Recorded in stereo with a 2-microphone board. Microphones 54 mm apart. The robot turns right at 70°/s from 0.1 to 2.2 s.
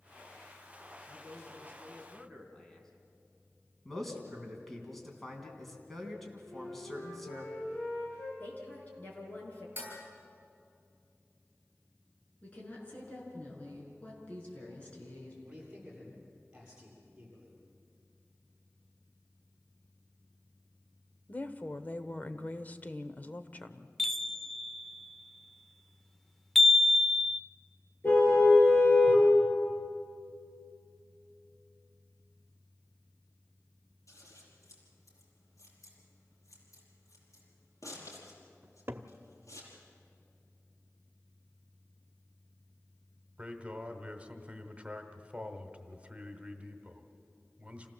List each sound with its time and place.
1.1 s a man speaking: 95° left, 3.5 m; by 2.9 s 170° left, 3.5 m
3.9 s a man speaking: centre (ahead or behind), 3.5 m
6.4 s a flute: 25° left (ahead or behind), 9 m
8.4 s a woman speaking: 30° left (ahead or behind), 5 m
9.8 s dishes clattering: 40° right (ahead or behind), 5.5 m
12.4 s a woman speaking: 25° left (ahead or behind), 6.5 m
15.4 s a man speaking: 20° right (ahead or behind), 8.5 m
21.3 s a woman speaking: 30° left (ahead or behind), 1.0 m
24.0 s a chime: 5° left (ahead or behind), 0.6 m
28.0 s a car horn: 30° left (ahead or behind), 5.5 m
34.1 s scissors: 80° left, 5 m
38.6 s a cupboard door: 45° right (ahead or behind), 0.9 m
43.4 s a man speaking: 25° right (ahead or behind), 1.6 m